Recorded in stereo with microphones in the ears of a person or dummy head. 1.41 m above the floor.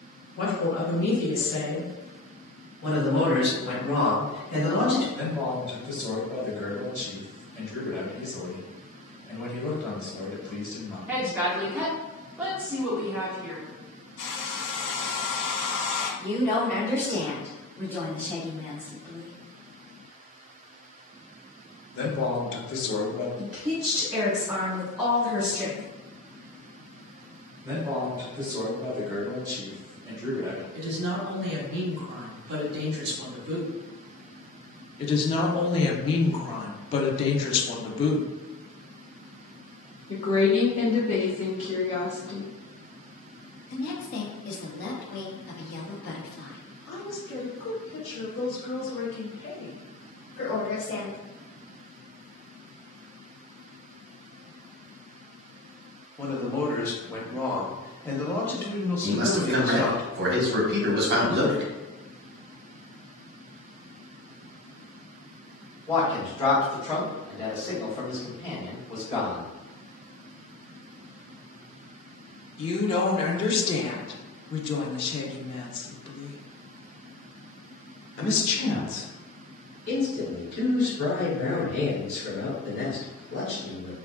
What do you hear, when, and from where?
0.4 s a woman speaking: 60° left (ahead or behind), 1.6 m
2.8 s a man speaking: 55° left (ahead or behind), 1.9 m
5.1 s a man speaking: 5° left (ahead or behind), 0.9 m
11.1 s a woman speaking: 5° right (ahead or behind), 0.6 m
14.2 s a hair dryer: 60° left (ahead or behind), 0.8 m
16.2 s a woman speaking: 15° left (ahead or behind), 1.4 m
21.9 s a man speaking: 60° left (ahead or behind), 0.9 m
23.4 s a woman speaking: 5° right (ahead or behind), 1.5 m
27.6 s a man speaking: 10° right (ahead or behind), 1.3 m
30.7 s a woman speaking: 65° right (ahead or behind), 0.8 m
35.0 s a woman speaking: 25° left (ahead or behind), 0.6 m
40.1 s a woman speaking: 35° left (ahead or behind), 1.1 m
43.7 s a woman speaking: 55° left (ahead or behind), 0.7 m
46.9 s a woman speaking: 75° left (ahead or behind), 0.7 m
50.4 s a woman speaking: 60° left (ahead or behind), 1.6 m
56.2 s a man speaking: 10° left (ahead or behind), 0.8 m
59.0 s a man speaking: 60° right (ahead or behind), 0.8 m
65.9 s a man speaking: 30° left (ahead or behind), 1.6 m
72.6 s a woman speaking: 30° left (ahead or behind), 0.7 m
78.2 s a man speaking: 45° left (ahead or behind), 0.9 m
79.9 s a man speaking: 65° left (ahead or behind), 1.8 m